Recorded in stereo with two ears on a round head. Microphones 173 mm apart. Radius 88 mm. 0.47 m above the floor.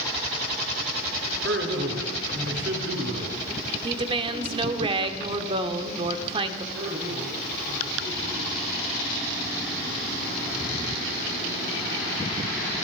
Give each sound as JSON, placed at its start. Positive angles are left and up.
{"t": 1.4, "sound": "a man speaking", "side_deg": -60, "distance_m": 6.5}
{"t": 3.8, "sound": "a woman speaking", "side_deg": -30, "distance_m": 1.6}
{"t": 6.7, "sound": "a man speaking", "side_deg": -60, "distance_m": 7.0}